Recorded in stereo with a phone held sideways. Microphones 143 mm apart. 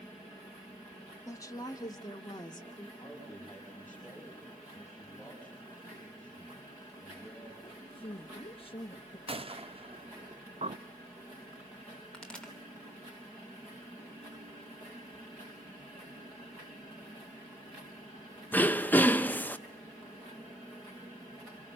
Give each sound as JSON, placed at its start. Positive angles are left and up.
{"t": 1.3, "sound": "a woman speaking", "side_deg": 20, "distance_m": 1.6}
{"t": 3.0, "sound": "a man speaking", "side_deg": 10, "distance_m": 6.0}
{"t": 7.6, "sound": "a woman speaking", "side_deg": 40, "distance_m": 1.1}
{"t": 9.3, "sound": "a gunshot", "side_deg": -40, "distance_m": 0.6}
{"t": 10.6, "sound": "a bird", "side_deg": -50, "distance_m": 0.5}
{"t": 12.1, "sound": "a pop", "side_deg": 5, "distance_m": 3.5}
{"t": 18.5, "sound": "throat clearing", "side_deg": 15, "distance_m": 0.7}